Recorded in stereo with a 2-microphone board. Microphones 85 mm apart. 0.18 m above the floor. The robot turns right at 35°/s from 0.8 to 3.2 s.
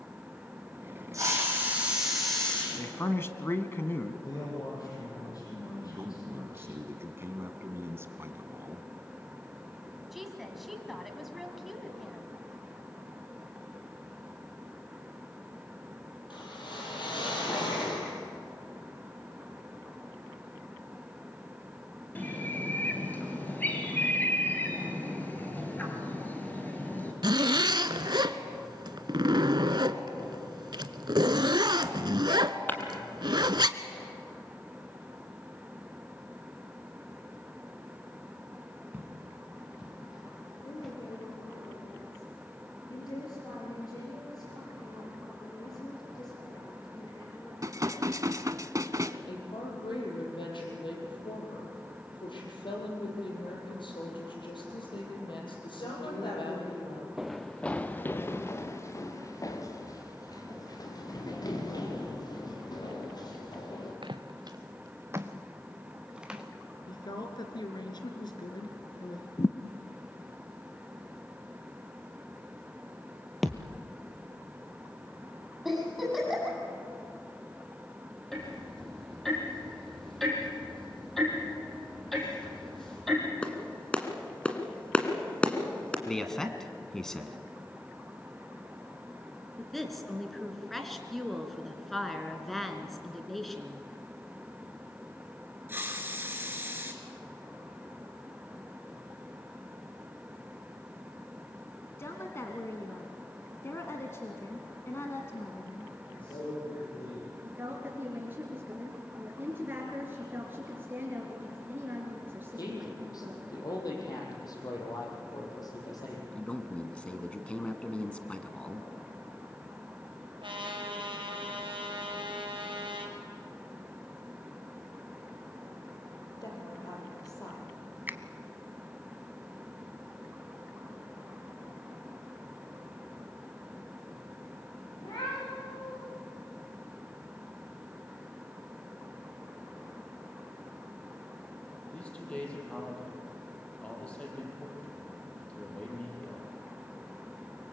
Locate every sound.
1.1 s a hiss: 40° right, 7 m; by 2.6 s 15° left, 7 m
2.8 s a man speaking: 35° left (ahead or behind), 1.3 m; by 4.1 s 30° left (ahead or behind), 1.3 m
4.2 s a man speaking: 45° left (ahead or behind), 7.5 m
5.8 s a man speaking: 30° right (ahead or behind), 1.5 m
10.1 s a woman speaking: centre (ahead or behind), 1.4 m
16.3 s a whoosh: 60° left (ahead or behind), 6 m
22.1 s a bird: 20° left (ahead or behind), 3 m
27.2 s a zipper: 60° right (ahead or behind), 0.8 m
32.7 s breaking glass: 20° left (ahead or behind), 1.5 m
38.9 s footsteps: 15° right (ahead or behind), 3 m; by 41.0 s 5° left (ahead or behind), 2.5 m
40.6 s a woman speaking: 50° left (ahead or behind), 4.5 m
47.6 s dishes clattering: 40° right (ahead or behind), 0.9 m
49.3 s a woman speaking: 70° left (ahead or behind), 6 m
55.8 s a woman speaking: 60° left (ahead or behind), 7.5 m
57.2 s running footsteps: 5° right (ahead or behind), 1.1 m; by 63.9 s 50° left (ahead or behind), 7 m
64.0 s footsteps: 75° right (ahead or behind), 1.2 m; by 66.5 s 10° right (ahead or behind), 2.5 m
66.9 s a woman speaking: 55° left (ahead or behind), 2.5 m
69.4 s a thud: 35° left (ahead or behind), 0.7 m
73.4 s a thud: centre (ahead or behind), 1.3 m
75.7 s a giggle: centre (ahead or behind), 8 m
78.3 s ticking: 5° left (ahead or behind), 5.5 m
83.4 s a clap: 10° left (ahead or behind), 1.9 m
86.0 s a man speaking: 5° left (ahead or behind), 1.8 m
89.6 s a woman speaking: centre (ahead or behind), 2.5 m
95.7 s a hiss: 25° right (ahead or behind), 2.5 m
102.0 s a woman speaking: 30° left (ahead or behind), 1.4 m
106.1 s a man speaking: 75° left (ahead or behind), 9.5 m
107.4 s a woman speaking: 25° right (ahead or behind), 3 m
112.5 s a man speaking: 50° left (ahead or behind), 6 m
116.3 s a man speaking: 15° left (ahead or behind), 1.5 m
120.4 s a trumpet: 75° right (ahead or behind), 4.5 m
126.4 s a woman speaking: 45° left (ahead or behind), 5.5 m
128.1 s a finger snap: 25° right (ahead or behind), 0.9 m
135.0 s a cat meowing: 60° left (ahead or behind), 9.5 m
141.9 s a man speaking: 15° left (ahead or behind), 5.5 m